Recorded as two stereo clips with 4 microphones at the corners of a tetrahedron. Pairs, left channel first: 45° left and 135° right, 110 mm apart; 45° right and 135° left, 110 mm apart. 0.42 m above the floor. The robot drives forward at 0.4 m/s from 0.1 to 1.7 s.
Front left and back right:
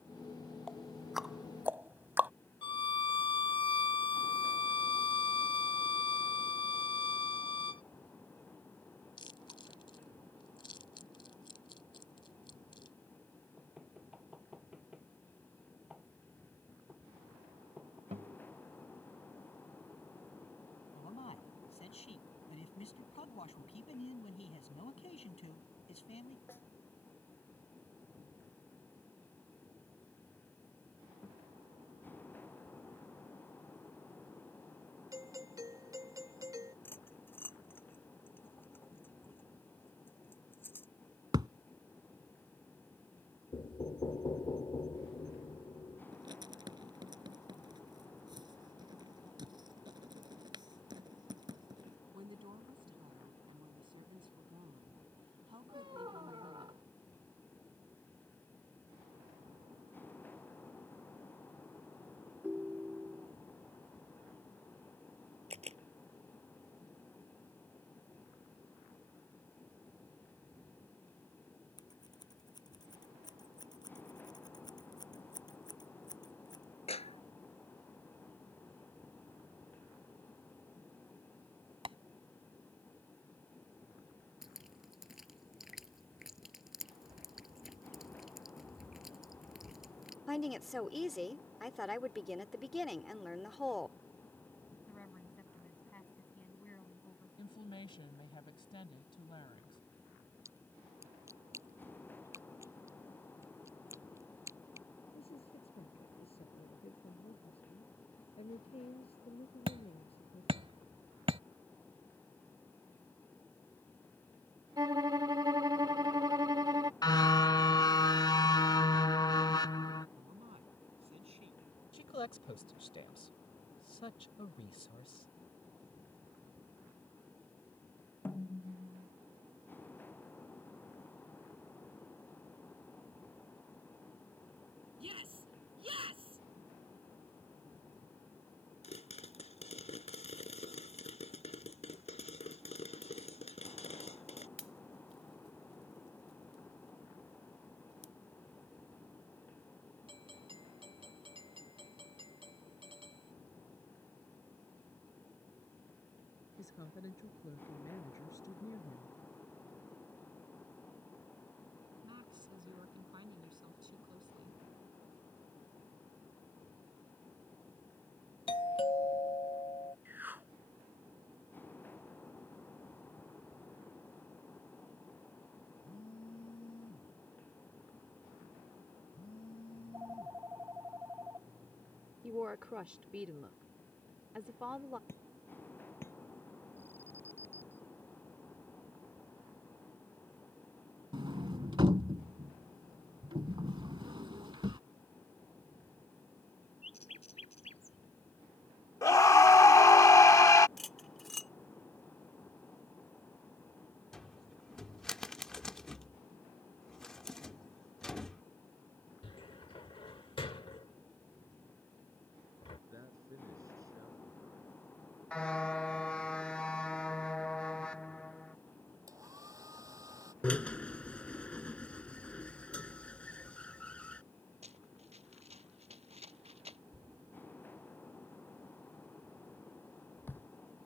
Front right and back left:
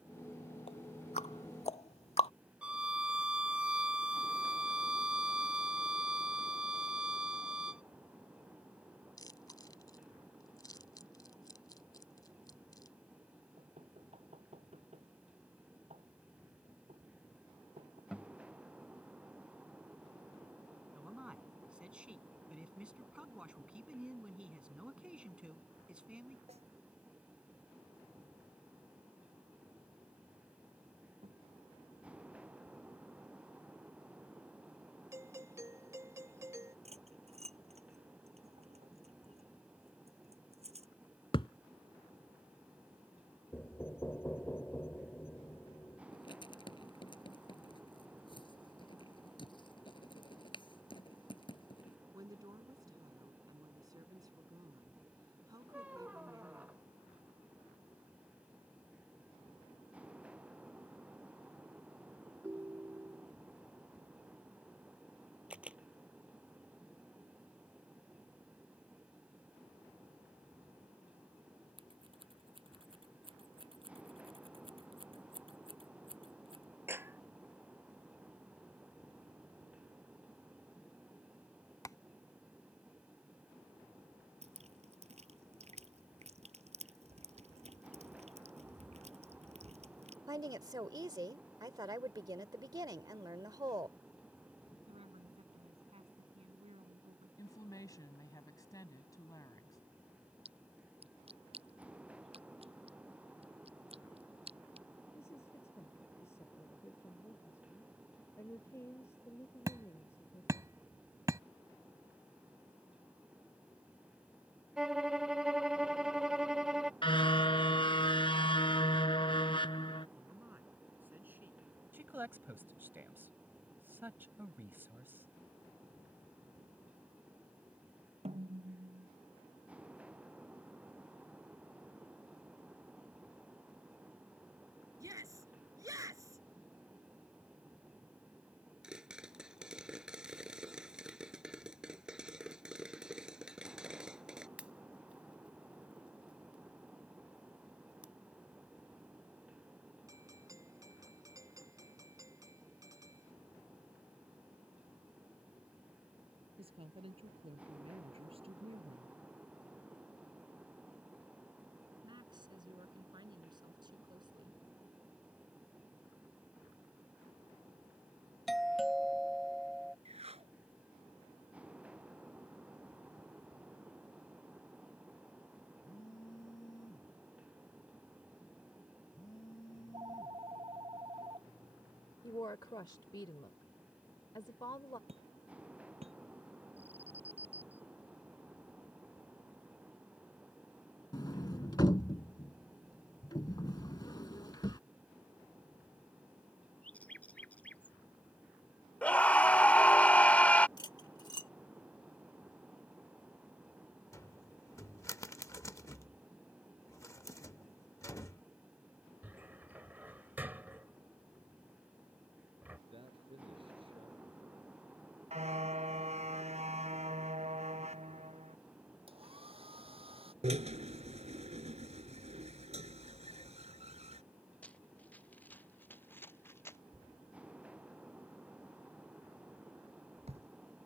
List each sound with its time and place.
0.7 s ticking: 35° right; by 2.3 s 60° right
2.6 s a violin: 60° left
9.2 s chewing: 5° left
13.6 s knocking: 140° left
18.1 s a guitar: 135° right
20.9 s a man speaking: 55° left
26.5 s a snare drum: 115° left
31.2 s a guitar: 130° left
35.1 s a doorbell: 175° right
36.9 s cutlery clinking: 115° left
41.3 s a thud: 85° right
43.5 s knocking: 15° left
46.1 s writing: 85° right
52.1 s a woman speaking: 170° right
55.7 s a squeak: 155° right
62.4 s a ringtone: 170° left
65.5 s a camera shutter: 145° right
71.8 s scissors: 95° left
76.9 s a clap: 65° left
81.8 s tapping: 105° right
84.4 s dripping: 140° left
90.3 s a woman speaking: 135° left
94.9 s a woman speaking: 120° left
97.4 s a woman speaking: 10° left
100.5 s a splash: 160° left
105.1 s a woman speaking: 20° left
109.7 s hammering: 165° right
114.8 s a violin: 145° right
117.0 s a car horn: 5° right
120.2 s a man speaking: 155° right
121.9 s a man speaking: 65° left
128.2 s a snare drum: 120° left
135.0 s a shout: 165° right
138.8 s a pop: 50° left
144.6 s a pop: 145° right
150.1 s a doorbell: 170° right
156.6 s a woman speaking: 105° left
162.0 s a woman speaking: straight behind
168.5 s a doorbell: 45° left
170.1 s a whoosh: 155° left
175.8 s a phone buzzing: 10° left
179.8 s a phone ringing: 165° left
182.2 s a woman speaking: 60° right
185.1 s hammering: 115° left
186.8 s an alarm: 155° left
191.1 s a sliding door: 95° right
196.8 s a bird: 30° left
199.0 s a scream: 20° left
200.8 s cutlery clinking: 45° right
204.1 s a cupboard door: 35° right
209.2 s a cupboard door: 65° left
212.9 s a man speaking: 170° left
215.3 s a car horn: 125° left
219.1 s a hair dryer: 165° left
220.4 s a drill: 125° left
224.6 s running footsteps: 125° right; by 226.8 s 115° right
226.9 s a thud: 115° left